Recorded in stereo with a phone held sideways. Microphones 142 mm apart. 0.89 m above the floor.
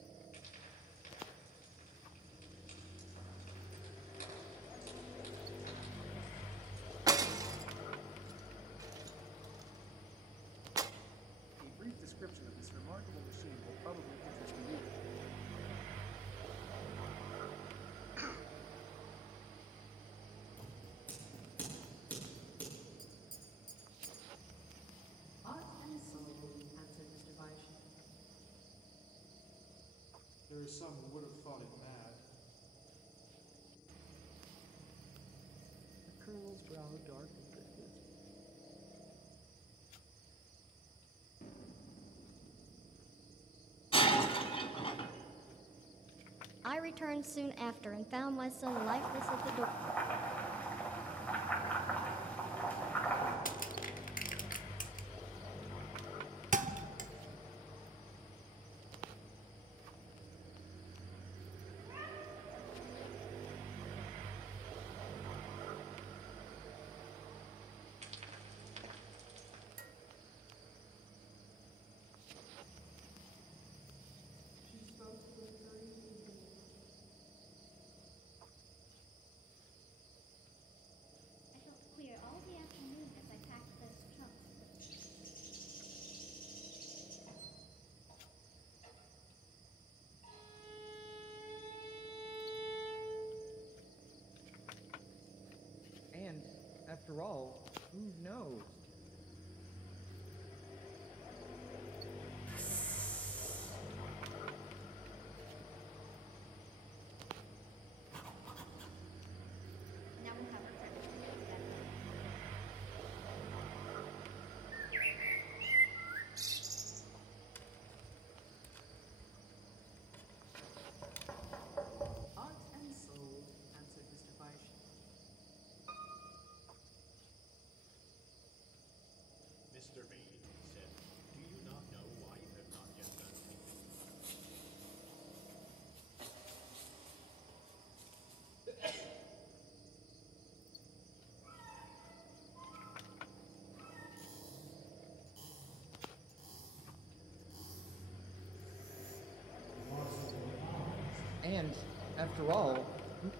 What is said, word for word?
Description of this remarkable machine will probably interest the reader. Heart and soul, answered Mister Weish. There are some who would have thought it mad. The Colonel's brow darkened. I returned soon after and found my son lifeless at the door. She spoke with very eagerly. All the afternoon as I packed those trunks. And, after all, who knows? Now we'll have our credit together. Mister Bane said, do you not know why you have not yet done anything? And, after all,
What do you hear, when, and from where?
0.3 s frying: 75° left (ahead or behind), 9 m
7.1 s breaking glass: 25° right (ahead or behind), 0.7 m
11.6 s a man speaking: 20° right (ahead or behind), 1.1 m
18.2 s a cough: 15° right (ahead or behind), 1.2 m
20.6 s scissors: 10° left (ahead or behind), 9.5 m
23.0 s tapping: 80° left, 8.5 m
25.4 s a woman speaking: 35° left (ahead or behind), 5 m
30.5 s a man speaking: 40° left (ahead or behind), 2 m
36.1 s a woman speaking: 15° right (ahead or behind), 0.7 m
41.4 s an explosion: 70° left (ahead or behind), 1.6 m
43.9 s breaking glass: 40° left (ahead or behind), 1.4 m
46.6 s a woman speaking: centre (ahead or behind), 0.6 m
48.7 s boiling: 10° left (ahead or behind), 5 m
53.5 s crushing: 65° left (ahead or behind), 0.9 m
56.5 s a thud: 55° right (ahead or behind), 0.9 m
61.8 s a cat meowing: 25° right (ahead or behind), 5 m
68.0 s frying: 45° right (ahead or behind), 2 m
69.8 s dishes clattering: 75° right (ahead or behind), 0.9 m
74.7 s a woman speaking: 10° right (ahead or behind), 7.5 m
81.5 s a woman speaking: 55° left (ahead or behind), 1.6 m
84.8 s a bird: 70° left (ahead or behind), 4.5 m
87.3 s a squeak: 55° left (ahead or behind), 4 m
90.3 s a violin: 45° right (ahead or behind), 4.5 m
96.1 s a man speaking: 10° left (ahead or behind), 0.6 m
102.5 s a hiss: 10° left (ahead or behind), 2.5 m
108.1 s a zipper: 10° left (ahead or behind), 4.5 m
110.2 s a woman speaking: 65° right (ahead or behind), 1.4 m
114.7 s a bird: 25° right (ahead or behind), 0.9 m
117.5 s tapping: 15° left (ahead or behind), 0.6 m
122.4 s a woman speaking: 20° right (ahead or behind), 2.5 m
125.9 s a piano: 25° right (ahead or behind), 1.5 m
129.7 s a man speaking: 5° left (ahead or behind), 3 m
132.7 s footsteps: 25° right (ahead or behind), 1.5 m; by 138.5 s 40° right (ahead or behind), 9 m
138.7 s a sneeze: 70° right (ahead or behind), 2.5 m
141.4 s a squeak: 20° left (ahead or behind), 8 m
144.2 s cutlery clinking: 45° left (ahead or behind), 5.5 m
149.8 s a man speaking: 80° left, 6.5 m
151.4 s a man speaking: 30° right (ahead or behind), 0.9 m